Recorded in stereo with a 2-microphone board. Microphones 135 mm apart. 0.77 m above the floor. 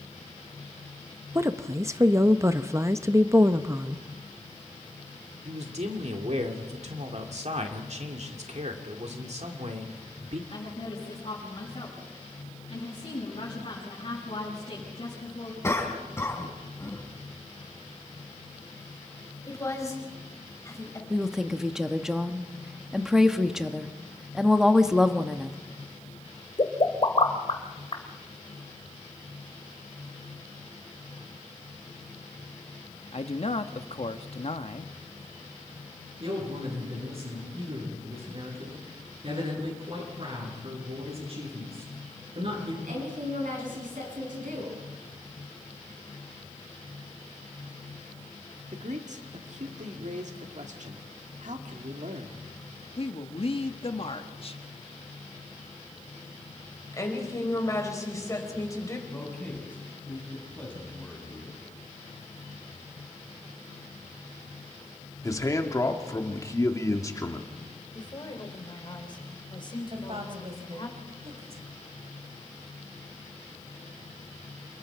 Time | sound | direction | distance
1.4 | a woman speaking | 20° right (ahead or behind) | 0.7 m
5.5 | a man speaking | 55° right (ahead or behind) | 2.5 m
10.5 | a woman speaking | 50° left (ahead or behind) | 6.5 m
15.6 | a cough | 20° left (ahead or behind) | 5.5 m
19.5 | a woman speaking | 25° left (ahead or behind) | 5 m
21.1 | a woman speaking | 5° right (ahead or behind) | 1.2 m
26.6 | a pop | 45° left (ahead or behind) | 2.5 m
33.1 | a man speaking | 50° left (ahead or behind) | 1.1 m
36.2 | a man speaking | 50° right (ahead or behind) | 9 m
42.8 | a woman speaking | 85° right | 8 m
48.7 | a man speaking | 65° right (ahead or behind) | 2 m
53.0 | a woman speaking | 45° left (ahead or behind) | 1.5 m
56.9 | a woman speaking | 25° left (ahead or behind) | 4.5 m
59.1 | a man speaking | 15° left (ahead or behind) | 4 m
65.2 | a man speaking | 25° left (ahead or behind) | 2.0 m
68.0 | a woman speaking | 35° left (ahead or behind) | 3 m
69.9 | a woman speaking | 50° right (ahead or behind) | 4 m